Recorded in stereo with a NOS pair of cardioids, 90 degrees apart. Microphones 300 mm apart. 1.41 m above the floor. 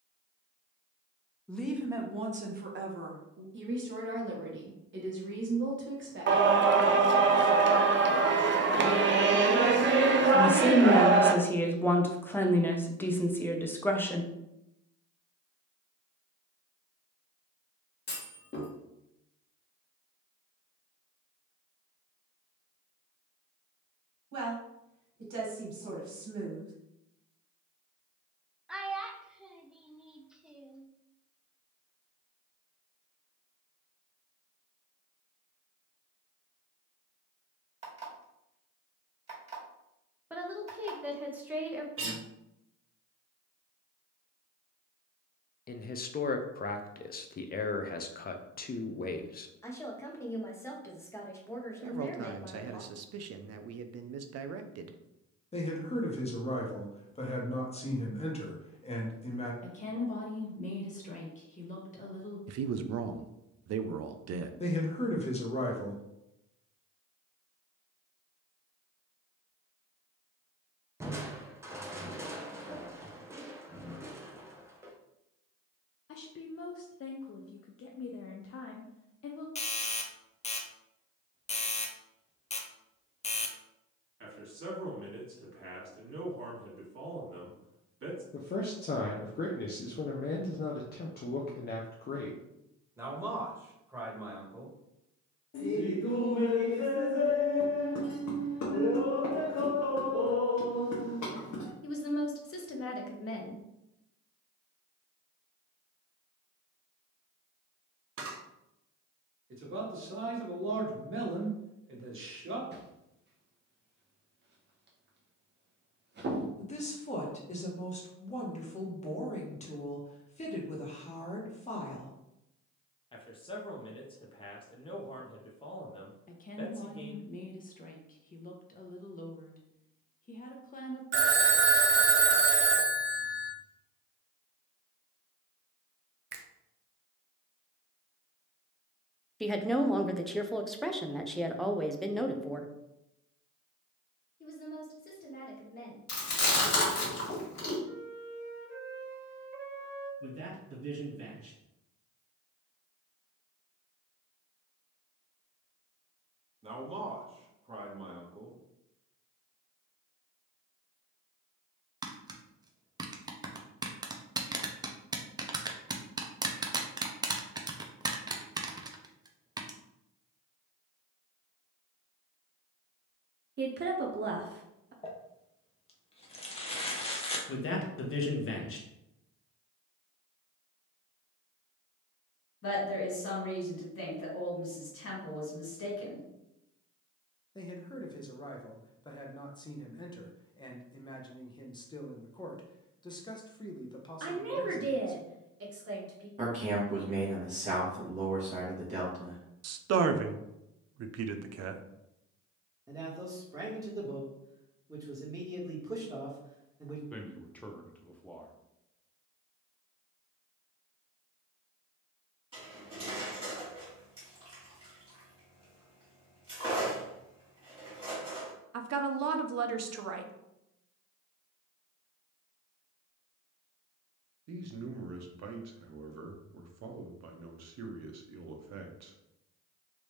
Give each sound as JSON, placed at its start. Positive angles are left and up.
{"t": 1.5, "sound": "a woman speaking", "azimuth_deg": 5, "distance_m": 0.9}
{"t": 3.5, "sound": "a woman speaking", "azimuth_deg": -40, "distance_m": 1.4}
{"t": 6.3, "sound": "singing", "azimuth_deg": -40, "distance_m": 0.5}
{"t": 10.3, "sound": "a woman speaking", "azimuth_deg": 5, "distance_m": 0.7}
{"t": 18.1, "sound": "a clunk", "azimuth_deg": 35, "distance_m": 1.2}
{"t": 24.3, "sound": "a woman speaking", "azimuth_deg": -70, "distance_m": 1.6}
{"t": 28.7, "sound": "a child speaking", "azimuth_deg": -5, "distance_m": 0.6}
{"t": 37.8, "sound": "an alarm clock", "azimuth_deg": -25, "distance_m": 1.8}
{"t": 40.3, "sound": "a woman speaking", "azimuth_deg": -5, "distance_m": 1.0}
{"t": 42.0, "sound": "a guitar", "azimuth_deg": -45, "distance_m": 1.1}
{"t": 45.7, "sound": "a man speaking", "azimuth_deg": 30, "distance_m": 0.5}
{"t": 49.6, "sound": "a woman speaking", "azimuth_deg": 10, "distance_m": 1.0}
{"t": 51.8, "sound": "a man speaking", "azimuth_deg": -55, "distance_m": 0.6}
{"t": 55.5, "sound": "a man speaking", "azimuth_deg": 20, "distance_m": 1.1}
{"t": 59.6, "sound": "a woman speaking", "azimuth_deg": 25, "distance_m": 1.5}
{"t": 62.5, "sound": "a man speaking", "azimuth_deg": -60, "distance_m": 0.5}
{"t": 64.6, "sound": "a man speaking", "azimuth_deg": 20, "distance_m": 1.0}
{"t": 71.0, "sound": "crushing", "azimuth_deg": -10, "distance_m": 0.7}
{"t": 76.1, "sound": "a woman speaking", "azimuth_deg": 50, "distance_m": 0.5}
{"t": 79.5, "sound": "a doorbell", "azimuth_deg": 25, "distance_m": 0.5}
{"t": 84.2, "sound": "a man speaking", "azimuth_deg": -45, "distance_m": 1.9}
{"t": 88.3, "sound": "a man speaking", "azimuth_deg": 35, "distance_m": 0.6}
{"t": 93.0, "sound": "a man speaking", "azimuth_deg": -10, "distance_m": 1.6}
{"t": 95.5, "sound": "laughter", "azimuth_deg": 65, "distance_m": 0.9}
{"t": 101.8, "sound": "a woman speaking", "azimuth_deg": 50, "distance_m": 0.9}
{"t": 108.2, "sound": "a camera shutter", "azimuth_deg": -50, "distance_m": 1.2}
{"t": 109.5, "sound": "a man speaking", "azimuth_deg": -45, "distance_m": 1.5}
{"t": 112.7, "sound": "a whoosh", "azimuth_deg": -35, "distance_m": 1.0}
{"t": 116.6, "sound": "a woman speaking", "azimuth_deg": 20, "distance_m": 1.2}
{"t": 123.1, "sound": "a man speaking", "azimuth_deg": 15, "distance_m": 1.0}
{"t": 126.3, "sound": "a woman speaking", "azimuth_deg": 30, "distance_m": 0.9}
{"t": 131.1, "sound": "a phone ringing", "azimuth_deg": -65, "distance_m": 0.9}
{"t": 136.3, "sound": "a finger snap", "azimuth_deg": -35, "distance_m": 0.5}
{"t": 139.4, "sound": "a woman speaking", "azimuth_deg": 0, "distance_m": 0.5}
{"t": 144.4, "sound": "a woman speaking", "azimuth_deg": 30, "distance_m": 1.5}
{"t": 146.1, "sound": "chewing", "azimuth_deg": 60, "distance_m": 1.7}
{"t": 147.8, "sound": "a flute", "azimuth_deg": -40, "distance_m": 1.1}
{"t": 150.2, "sound": "a man speaking", "azimuth_deg": -45, "distance_m": 1.8}
{"t": 156.6, "sound": "a man speaking", "azimuth_deg": -20, "distance_m": 1.3}
{"t": 162.0, "sound": "tapping", "azimuth_deg": -15, "distance_m": 0.5}
{"t": 173.6, "sound": "a woman speaking", "azimuth_deg": -35, "distance_m": 0.6}
{"t": 175.0, "sound": "crumpling", "azimuth_deg": 20, "distance_m": 0.8}
{"t": 177.5, "sound": "a man speaking", "azimuth_deg": 45, "distance_m": 1.0}
{"t": 182.6, "sound": "a woman speaking", "azimuth_deg": 50, "distance_m": 2.0}
{"t": 187.6, "sound": "a man speaking", "azimuth_deg": 15, "distance_m": 0.8}
{"t": 194.2, "sound": "a woman speaking", "azimuth_deg": -50, "distance_m": 1.4}
{"t": 196.4, "sound": "a man speaking", "azimuth_deg": -25, "distance_m": 1.2}
{"t": 199.6, "sound": "a man speaking", "azimuth_deg": -60, "distance_m": 0.5}
{"t": 202.9, "sound": "a man speaking", "azimuth_deg": -10, "distance_m": 1.4}
{"t": 207.1, "sound": "a man speaking", "azimuth_deg": 5, "distance_m": 0.8}
{"t": 212.5, "sound": "cutlery clinking", "azimuth_deg": -20, "distance_m": 1.8}
{"t": 218.7, "sound": "a woman speaking", "azimuth_deg": -60, "distance_m": 0.6}
{"t": 224.5, "sound": "a man speaking", "azimuth_deg": -65, "distance_m": 0.8}